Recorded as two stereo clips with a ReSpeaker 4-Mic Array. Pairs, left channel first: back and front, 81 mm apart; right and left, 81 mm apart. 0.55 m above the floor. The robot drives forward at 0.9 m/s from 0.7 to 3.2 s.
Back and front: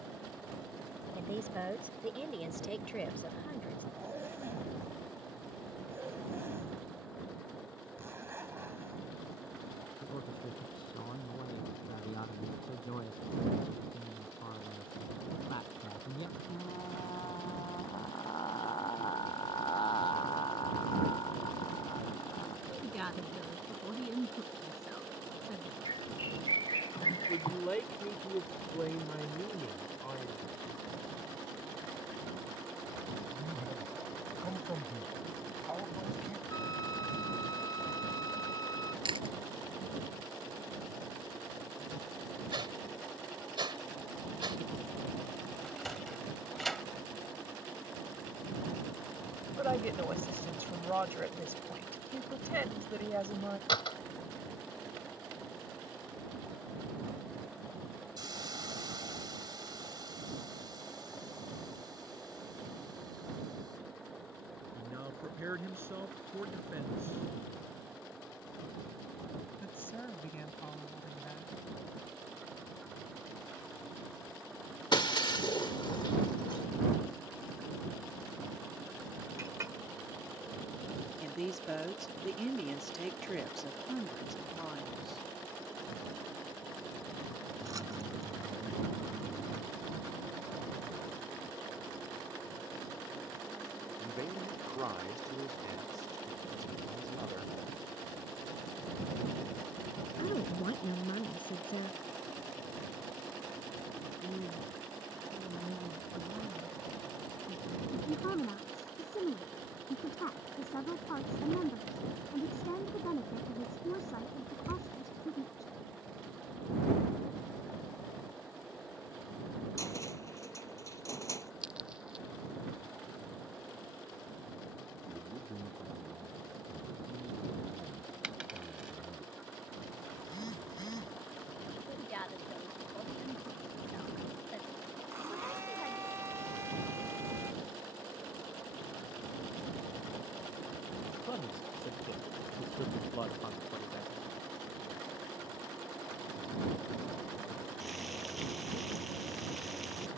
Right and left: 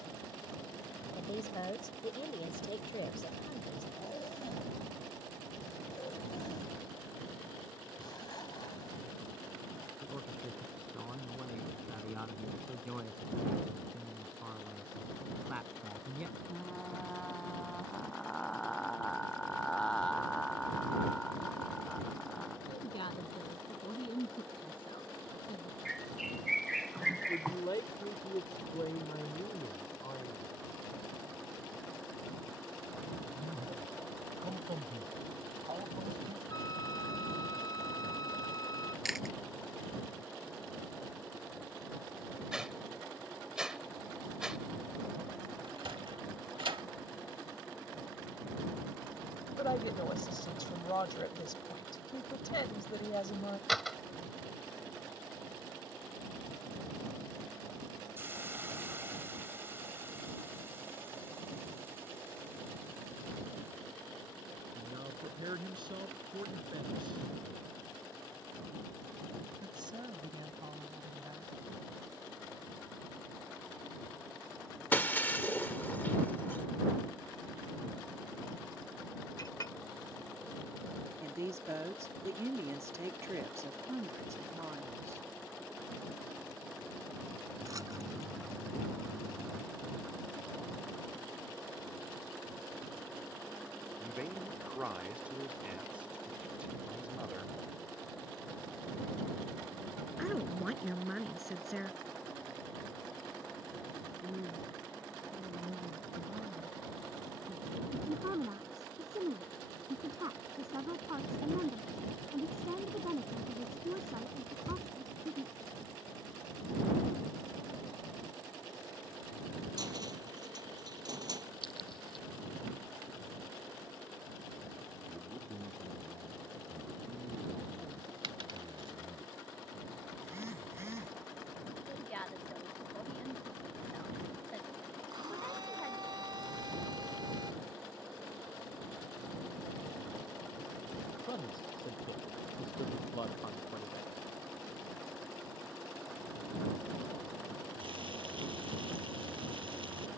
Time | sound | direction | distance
1.1 | a woman speaking | 55° right | ?
4.0 | a zipper | 60° right | ?
10.0 | a man speaking | 165° left | ?
16.5 | frying | 170° right | ?
22.7 | a woman speaking | 85° right | ?
25.9 | a bird | straight behind | ?
27.3 | a man speaking | 105° right | ?
33.3 | a man speaking | 85° left | ?
36.5 | a flute | 135° right | ?
39.0 | chewing | 5° left | ?
42.5 | a whoosh | 10° left | ?
45.6 | a sliding door | 90° left | ?
49.6 | a woman speaking | 65° right | ?
53.7 | a door slam | straight behind | ?
58.2 | a hiss | 30° left | ?
64.8 | a man speaking | 60° left | ?
69.6 | a woman speaking | 115° left | ?
74.9 | breaking glass | 155° right | ?
79.4 | a clink | 50° right | ?
81.2 | a woman speaking | 85° left | ?
87.6 | a splash | 45° left | ?
94.0 | a man speaking | 20° left | ?
100.2 | a woman speaking | 175° left | ?
104.2 | a woman speaking | 45° left | ?
107.9 | a woman speaking | 130° left | ?
114.7 | a thud | 60° right | ?
119.8 | a cupboard door | 125° left | ?
121.6 | a crack | 80° right | ?
125.1 | a man speaking | 50° left | ?
128.2 | a dropped coin | 80° left | ?
130.2 | a phone buzzing | 145° left | ?
131.8 | a woman speaking | 140° right | ?
135.1 | a blender | 60° left | ?
141.3 | a man speaking | 125° right | ?
147.8 | boiling | 90° left | ?